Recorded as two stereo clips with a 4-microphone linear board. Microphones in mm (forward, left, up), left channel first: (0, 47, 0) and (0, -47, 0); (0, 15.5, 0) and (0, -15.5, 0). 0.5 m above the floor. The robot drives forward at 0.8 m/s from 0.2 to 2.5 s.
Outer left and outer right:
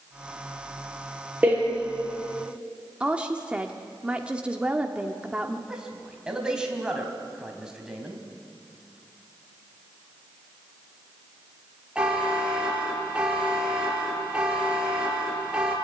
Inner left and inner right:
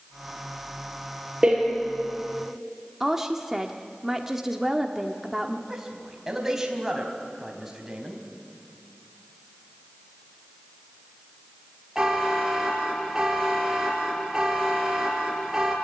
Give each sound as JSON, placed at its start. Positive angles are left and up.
{"t": 1.4, "sound": "a door slam", "side_deg": -15, "distance_m": 8.5}
{"t": 3.0, "sound": "a woman speaking", "side_deg": -10, "distance_m": 1.3}
{"t": 5.7, "sound": "a man speaking", "side_deg": -10, "distance_m": 3.5}
{"t": 11.9, "sound": "a buzzer", "side_deg": -10, "distance_m": 5.0}